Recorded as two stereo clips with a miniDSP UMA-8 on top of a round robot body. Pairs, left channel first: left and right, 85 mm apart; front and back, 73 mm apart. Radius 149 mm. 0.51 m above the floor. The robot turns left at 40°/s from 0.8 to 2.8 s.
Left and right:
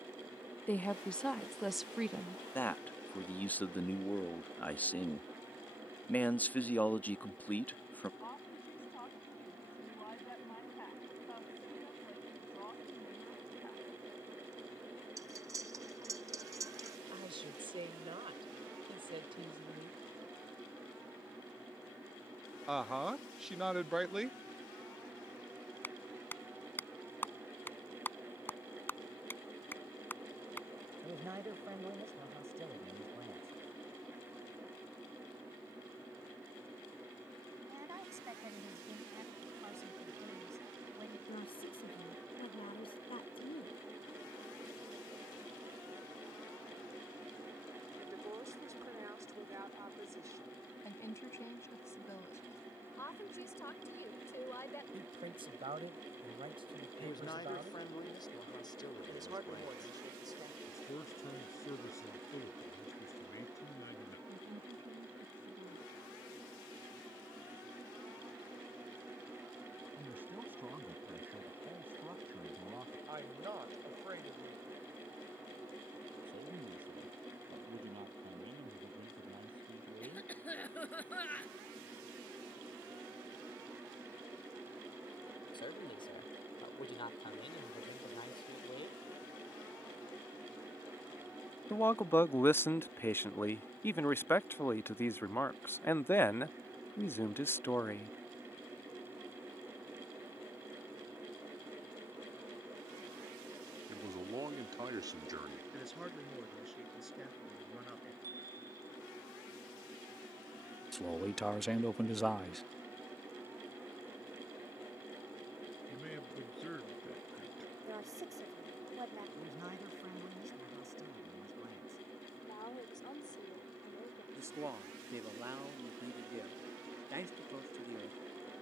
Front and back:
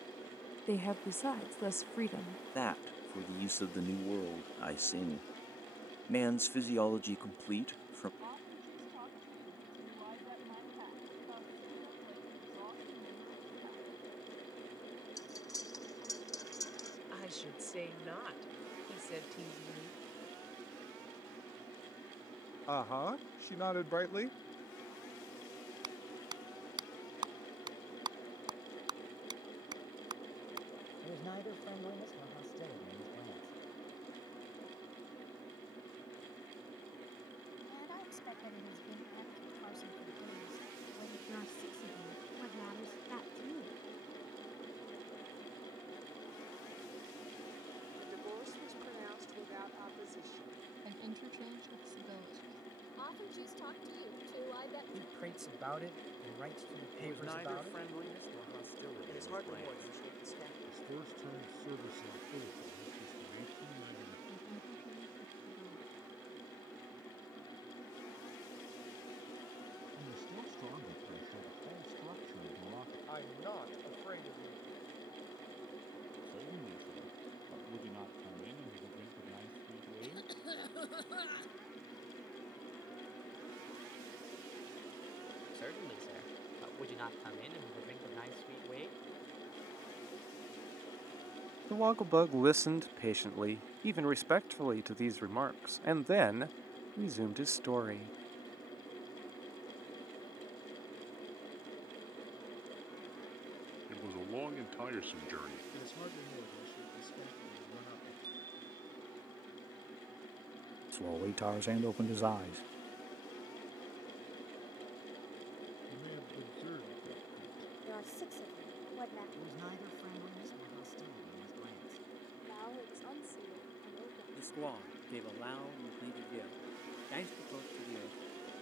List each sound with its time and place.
0.7 s a woman speaking: 35° left; by 2.4 s 30° right
2.5 s a man speaking: 40° left; by 8.1 s 30° left
8.2 s a woman speaking: 155° left
15.2 s cutlery clinking: 40° right
17.1 s a woman speaking: 95° right
22.7 s a woman speaking: 10° right
25.8 s a clap: 155° left
31.0 s a man speaking: 30° right
37.7 s a woman speaking: 30° right
41.3 s a woman speaking: 80° left
48.0 s a woman speaking: 140° right
50.8 s a woman speaking: 150° left
53.0 s a woman speaking: 30° left
54.9 s a man speaking: 95° right
57.0 s a man speaking: 60° left
59.1 s a man speaking: 50° right
60.7 s a man speaking: 145° left
64.3 s a woman speaking: 75° right
70.0 s a man speaking: 155° right
73.1 s a woman speaking: 35° right
76.2 s a man speaking: 110° right
80.0 s a cough: 20° left
85.5 s a man speaking: 75° left
91.7 s a man speaking: 145° left
103.9 s a man speaking: 115° right
105.7 s a man speaking: 5° right
108.2 s a chime: 150° right
110.9 s a man speaking: 175° left
115.9 s a man speaking: 5° left
117.9 s a woman speaking: 45° right
119.4 s a man speaking: 145° right
122.5 s a woman speaking: 55° left
124.3 s a man speaking: 45° right